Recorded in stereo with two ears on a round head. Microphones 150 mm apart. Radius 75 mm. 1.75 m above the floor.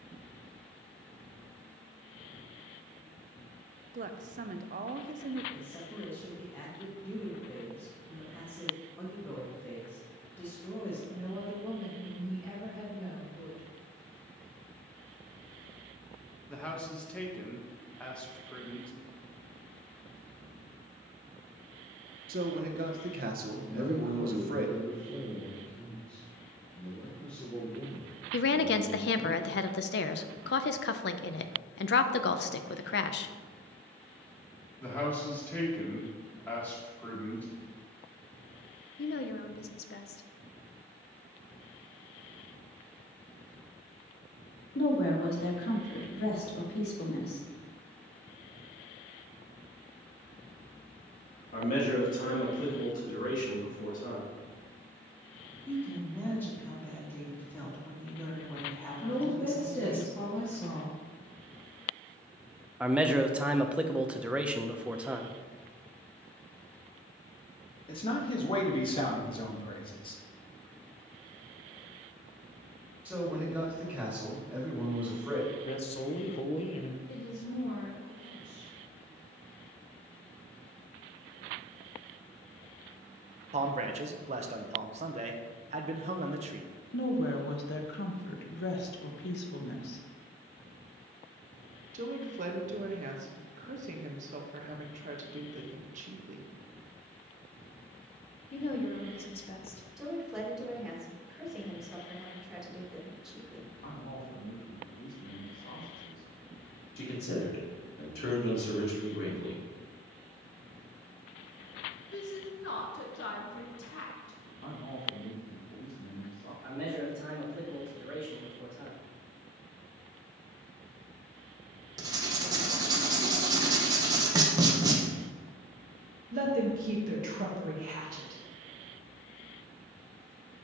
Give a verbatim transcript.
Gluck summoned all his The enemies. separation of the active union phase from the passive undergoing phase destroys no other woman whom he ever had known would. The houses taken asked for a meeting. So when it got to the castle, everyone was afraid. He ran against the hamper at the head of the stairs, caught his cufflink in it, and dropped the golf stick with a crash. The houses taken asked for a meeting. You know your own business best. Nowhere was there comfort, rest, or peacefulness. Our measure of time applicable to duration before time. You can imagine how bad David felt when he learned what had happened to Missus Baseball I saw. Our measure of time applicable to duration before time. It's not his way to be sounding his own praises. So when it got to the castle, everyone was afraid. That's solely holy and it was more hellish. Palm branches, blessed on Palm Sunday, had been hung on the tree. Nowhere was there comfort, rest, or peacefulness. Joey fled into her hands, cursing himself for having tried to do the thing cheaply. You know your own business best. Joey fled into her hands, cursing himself for having tried to do the thing cheaply. I'm all for making at least mini sausages. She considered, and turned on Sir Richard gravely. This is not a time for tact. I'm all for making at least mini sausages. Our measure of time applicable to duration before time. Let them keep their trumpery hatchet.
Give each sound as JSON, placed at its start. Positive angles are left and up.
{"t": 3.9, "sound": "a woman speaking", "side_deg": -50, "distance_m": 0.5}
{"t": 5.5, "sound": "a man speaking", "side_deg": 10, "distance_m": 1.7}
{"t": 11.1, "sound": "a woman speaking", "side_deg": 5, "distance_m": 1.6}
{"t": 16.5, "sound": "a man speaking", "side_deg": 10, "distance_m": 1.1}
{"t": 22.3, "sound": "a man speaking", "side_deg": -60, "distance_m": 1.2}
{"t": 23.7, "sound": "a man speaking", "side_deg": 5, "distance_m": 1.3}
{"t": 28.3, "sound": "a woman speaking", "side_deg": 70, "distance_m": 0.6}
{"t": 34.8, "sound": "a man speaking", "side_deg": 15, "distance_m": 2.5}
{"t": 39.0, "sound": "a woman speaking", "side_deg": 60, "distance_m": 0.6}
{"t": 44.8, "sound": "a woman speaking", "side_deg": 70, "distance_m": 2.0}
{"t": 51.5, "sound": "a man speaking", "side_deg": 50, "distance_m": 1.9}
{"t": 55.7, "sound": "a woman speaking", "side_deg": 10, "distance_m": 2.5}
{"t": 59.0, "sound": "a woman speaking", "side_deg": 15, "distance_m": 2.5}
{"t": 62.8, "sound": "a man speaking", "side_deg": -10, "distance_m": 0.6}
{"t": 67.9, "sound": "a man speaking", "side_deg": 30, "distance_m": 1.3}
{"t": 73.0, "sound": "a man speaking", "side_deg": -10, "distance_m": 2.0}
{"t": 75.5, "sound": "a man speaking", "side_deg": 35, "distance_m": 0.9}
{"t": 77.1, "sound": "a woman speaking", "side_deg": 70, "distance_m": 1.4}
{"t": 83.5, "sound": "a man speaking", "side_deg": -40, "distance_m": 0.8}
{"t": 86.9, "sound": "a woman speaking", "side_deg": 65, "distance_m": 1.1}
{"t": 91.9, "sound": "a woman speaking", "side_deg": -45, "distance_m": 1.2}
{"t": 98.5, "sound": "a woman speaking", "side_deg": 35, "distance_m": 1.1}
{"t": 100.0, "sound": "a woman speaking", "side_deg": -5, "distance_m": 2.0}
{"t": 103.8, "sound": "a man speaking", "side_deg": 55, "distance_m": 2.0}
{"t": 107.0, "sound": "a man speaking", "side_deg": 60, "distance_m": 3.0}
{"t": 112.1, "sound": "a woman speaking", "side_deg": 70, "distance_m": 1.1}
{"t": 114.6, "sound": "a man speaking", "side_deg": 60, "distance_m": 1.8}
{"t": 116.6, "sound": "a man speaking", "side_deg": -10, "distance_m": 3.0}
{"t": 122.0, "sound": "writing", "side_deg": -25, "distance_m": 1.2}
{"t": 126.3, "sound": "a woman speaking", "side_deg": -55, "distance_m": 1.3}